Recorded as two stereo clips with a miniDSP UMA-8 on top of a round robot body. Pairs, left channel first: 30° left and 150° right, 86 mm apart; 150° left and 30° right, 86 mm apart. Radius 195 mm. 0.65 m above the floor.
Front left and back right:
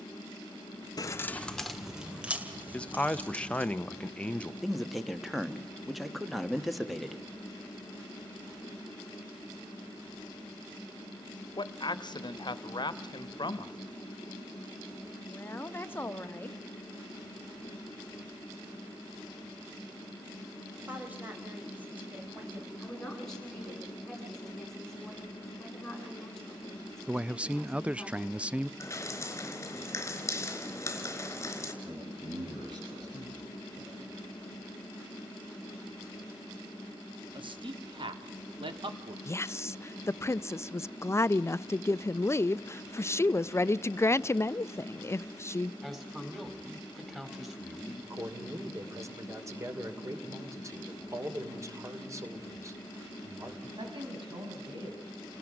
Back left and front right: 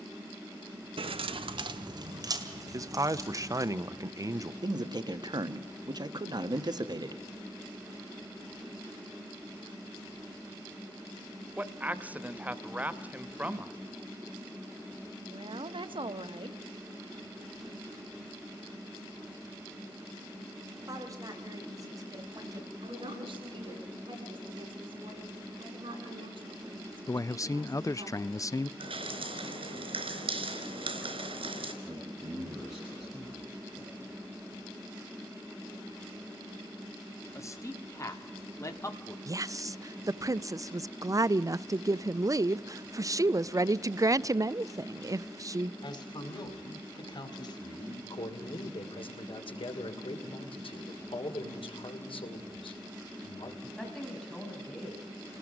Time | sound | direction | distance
1.0 | keys jangling | 15° right | 0.9 m
2.7 | a man speaking | 40° right | 0.9 m
4.6 | a man speaking | 60° right | 1.4 m
11.6 | a man speaking | 40° left | 1.3 m
15.3 | a woman speaking | 35° right | 1.4 m
20.9 | a woman speaking | 80° right | 5 m
22.8 | a woman speaking | 55° right | 9 m
27.1 | a man speaking | 140° left | 0.5 m
28.8 | dripping | 25° right | 4 m
31.8 | a man speaking | 115° right | 8 m
37.4 | a man speaking | 155° right | 2 m
39.3 | a woman speaking | 10° right | 0.6 m
45.8 | a man speaking | 125° left | 3.5 m
48.1 | a man speaking | 155° left | 3 m
53.6 | a man speaking | 125° right | 6 m